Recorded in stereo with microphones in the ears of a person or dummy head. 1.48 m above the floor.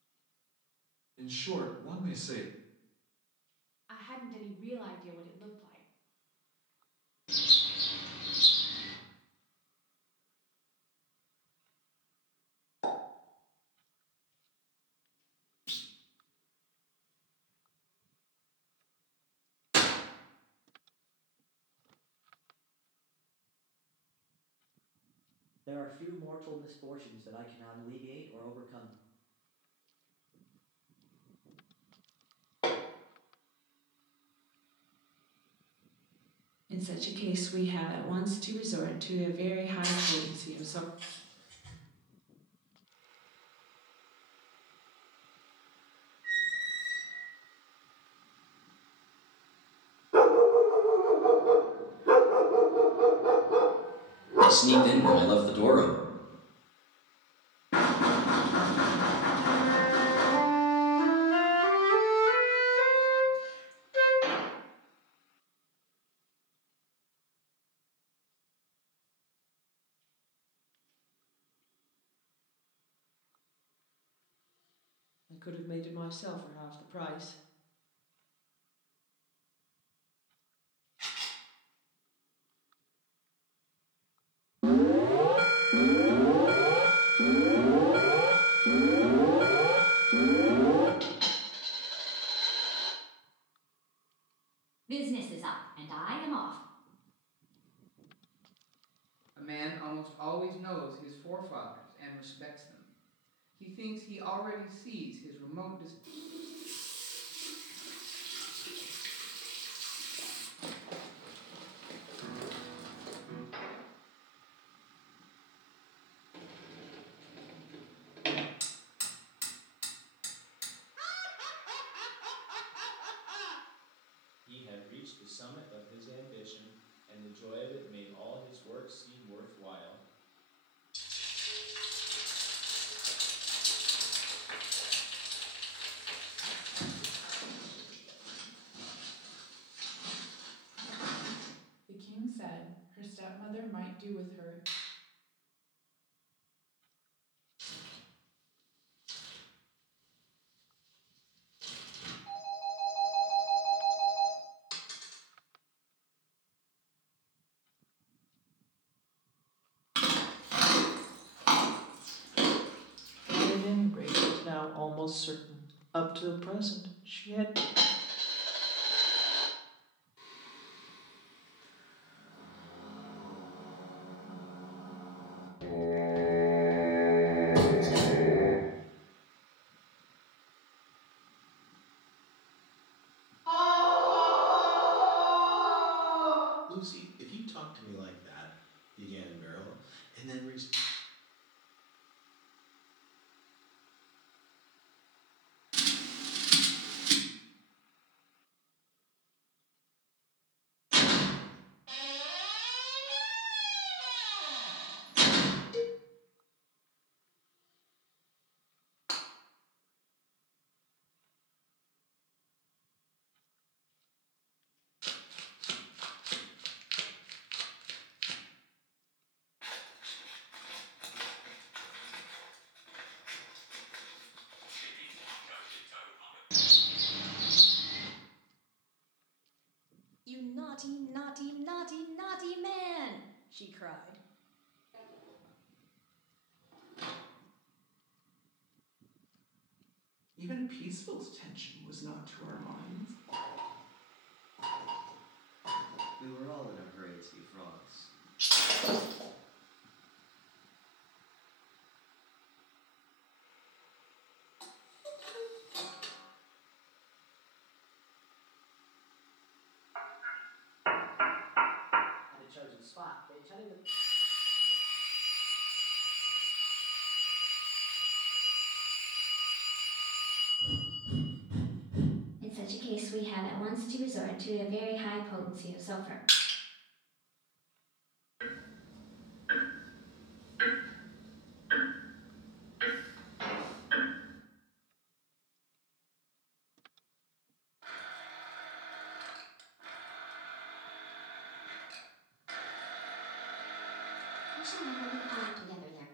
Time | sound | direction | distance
1.2 | a man speaking | 45° right (ahead or behind) | 1.5 m
3.9 | a woman speaking | 5° left (ahead or behind) | 0.7 m
7.3 | a bird | 45° left (ahead or behind) | 1.2 m
12.8 | a pop | 65° left (ahead or behind) | 1.4 m
15.7 | a clunk | 15° left (ahead or behind) | 0.7 m
19.7 | a gunshot | 55° right (ahead or behind) | 0.7 m
25.7 | a man speaking | 35° right (ahead or behind) | 0.5 m
32.6 | hammering | 20° left (ahead or behind) | 0.5 m
36.7 | a woman speaking | 60° right (ahead or behind) | 1.0 m
39.8 | a splash | 30° right (ahead or behind) | 1.6 m
46.2 | a squeak | 65° right (ahead or behind) | 1.3 m
50.1 | a dog barking | 50° right (ahead or behind) | 1.7 m
54.4 | a man speaking | 45° left (ahead or behind) | 1.0 m
57.7 | knocking | 60° left (ahead or behind) | 0.6 m
59.4 | a flute | 35° left (ahead or behind) | 1.7 m
64.2 | an explosion | 5° right (ahead or behind) | 1.5 m
75.3 | a woman speaking | 50° left (ahead or behind) | 0.5 m
81.0 | a camera shutter | 5° right (ahead or behind) | 1.2 m
84.6 | an alarm | 30° right (ahead or behind) | 0.5 m
91.0 | a dropped coin | 5° right (ahead or behind) | 1.4 m
94.9 | a woman speaking | 15° right (ahead or behind) | 1.6 m
99.4 | a man speaking | 60° right (ahead or behind) | 0.8 m
106.0 | a running tap | 40° right (ahead or behind) | 1.1 m
110.6 | a rattle | 50° right (ahead or behind) | 0.7 m
112.2 | a piano | 65° right (ahead or behind) | 0.8 m
113.5 | an explosion | 5° left (ahead or behind) | 1.3 m
116.3 | a sliding door | 5° right (ahead or behind) | 0.7 m
118.6 | hammering | 15° left (ahead or behind) | 1.9 m
121.0 | laughter | 80° right | 0.9 m
124.5 | a man speaking | 10° right (ahead or behind) | 1.5 m
130.9 | frying | 35° left (ahead or behind) | 1.9 m
136.4 | a drawer | 50° right (ahead or behind) | 1.7 m
141.9 | a woman speaking | 40° right (ahead or behind) | 1.2 m
144.7 | a finger snap | 5° right (ahead or behind) | 1.8 m
147.6 | tearing paper | 60° right (ahead or behind) | 1.2 m
152.3 | a phone ringing | 15° left (ahead or behind) | 1.3 m
154.7 | a dropped coin | 25° left (ahead or behind) | 1.8 m
159.9 | chewing | 50° right (ahead or behind) | 0.9 m
163.3 | a woman speaking | 5° right (ahead or behind) | 0.5 m
167.6 | a dropped coin | 45° right (ahead or behind) | 1.7 m
170.2 | singing | 60° left (ahead or behind) | 1.0 m
175.6 | singing | 30° left (ahead or behind) | 1.7 m
177.6 | a squeak | 60° right (ahead or behind) | 1.8 m
183.5 | a scream | 25° left (ahead or behind) | 1.8 m
186.7 | a man speaking | 15° right (ahead or behind) | 1.2 m
190.7 | a finger snap | 45° left (ahead or behind) | 1.4 m
195.7 | a bird | 75° right (ahead or behind) | 0.6 m
200.9 | a door slam | 45° right (ahead or behind) | 1.2 m
205.7 | a cowbell | 60° left (ahead or behind) | 1.6 m
209.1 | breaking glass | 15° left (ahead or behind) | 1.6 m
215.0 | crumpling | 40° right (ahead or behind) | 0.6 m
219.6 | scissors | 5° left (ahead or behind) | 0.6 m
224.8 | whispering | 55° right (ahead or behind) | 1.8 m
226.5 | a bird | 10° right (ahead or behind) | 0.7 m
230.3 | a woman speaking | 75° right (ahead or behind) | 0.6 m
234.9 | a drawer | 55° right (ahead or behind) | 1.2 m
240.4 | a woman speaking | 30° right (ahead or behind) | 1.2 m
243.3 | knocking | 60° right (ahead or behind) | 1.9 m
246.2 | a man speaking | 5° right (ahead or behind) | 1.8 m
248.4 | breaking glass | 10° right (ahead or behind) | 1.1 m
254.6 | a chime | 10° left (ahead or behind) | 0.6 m
259.9 | hammering | 15° right (ahead or behind) | 0.9 m
262.3 | a man speaking | 20° right (ahead or behind) | 0.9 m
263.9 | a phone ringing | 35° left (ahead or behind) | 2.0 m
270.6 | breathing | 75° right (ahead or behind) | 1.7 m
272.4 | a woman speaking | 25° right (ahead or behind) | 1.9 m
276.3 | crushing | 15° left (ahead or behind) | 1.3 m
278.4 | ticking | 80° right | 1.2 m
283.4 | an explosion | 30° right (ahead or behind) | 1.9 m
287.8 | a blender | 60° right (ahead or behind) | 0.9 m
294.5 | a woman speaking | 35° left (ahead or behind) | 1.8 m